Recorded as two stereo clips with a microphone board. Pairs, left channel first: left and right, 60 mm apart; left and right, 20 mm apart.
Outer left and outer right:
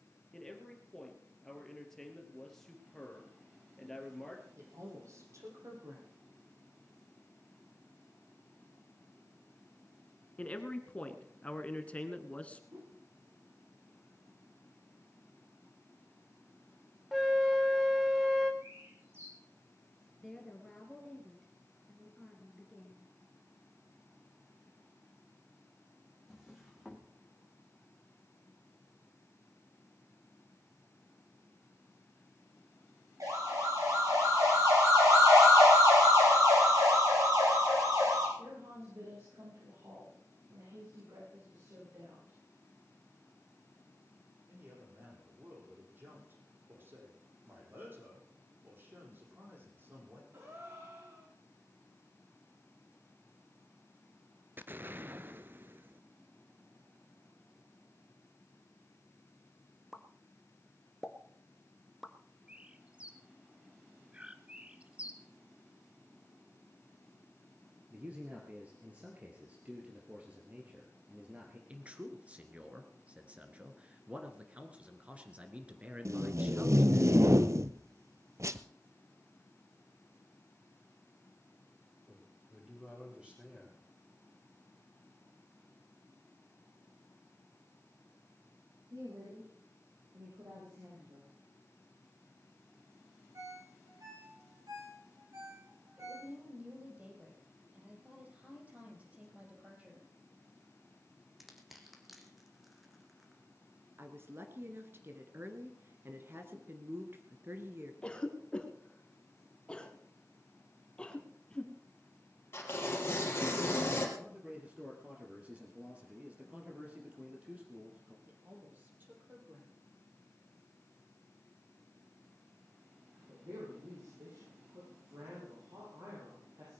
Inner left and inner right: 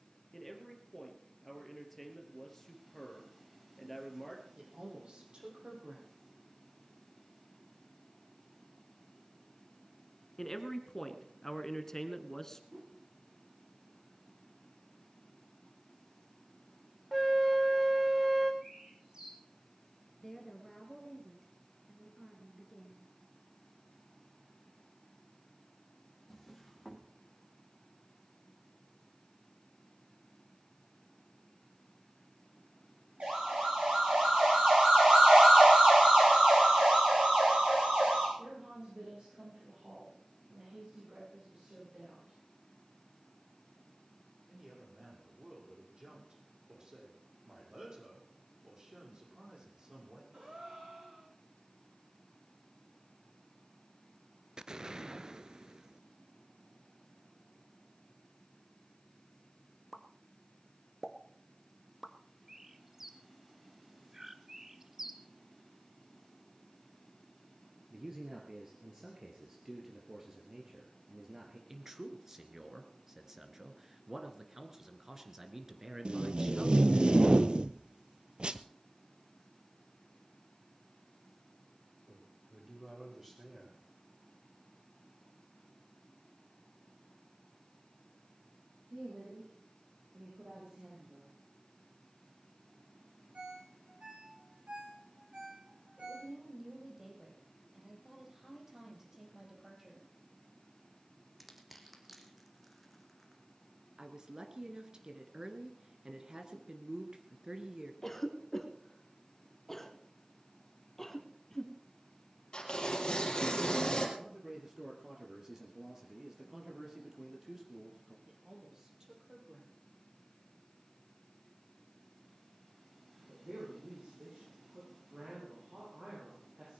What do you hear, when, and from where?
0.3 s a man speaking: 10° left (ahead or behind), 3 m
4.6 s a woman speaking: 55° right (ahead or behind), 5.5 m
10.4 s a man speaking: 20° left (ahead or behind), 1.2 m
12.7 s a whoosh: 80° right, 5 m
17.1 s a flute: centre (ahead or behind), 1.5 m
18.6 s a bird: 50° right (ahead or behind), 7 m
20.2 s a woman speaking: 5° left (ahead or behind), 2 m
26.3 s a drawer: 5° right (ahead or behind), 3 m
33.2 s a siren: 70° right (ahead or behind), 8.5 m; by 38.3 s 80° right, 6 m
38.4 s a woman speaking: 75° right (ahead or behind), 9 m
44.5 s a man speaking: 40° right (ahead or behind), 6.5 m
50.3 s a gasp: 50° right (ahead or behind), 7 m
54.6 s an explosion: 35° right (ahead or behind), 0.6 m
59.9 s a pop: 5° right (ahead or behind), 0.9 m
62.5 s a bird: 20° right (ahead or behind), 0.8 m
67.9 s a man speaking: 25° right (ahead or behind), 2 m
71.7 s a man speaking: 25° right (ahead or behind), 2.0 m
76.0 s tape being pulled: 60° right (ahead or behind), 0.6 m
82.1 s a man speaking: 15° right (ahead or behind), 5 m
88.9 s a woman speaking: 65° right (ahead or behind), 5 m
93.3 s a ringtone: 80° right, 7 m
96.0 s a woman speaking: 25° right (ahead or behind), 5 m
101.4 s crushing: 5° right (ahead or behind), 1.8 m
104.0 s a woman speaking: 40° right (ahead or behind), 1.8 m
108.0 s a cough: 15° left (ahead or behind), 1.8 m
112.5 s tearing paper: 40° left (ahead or behind), 3.5 m
114.2 s a man speaking: 25° right (ahead or behind), 3 m
118.3 s a woman speaking: 35° right (ahead or behind), 4.5 m
123.2 s a woman speaking: 80° right, 8.5 m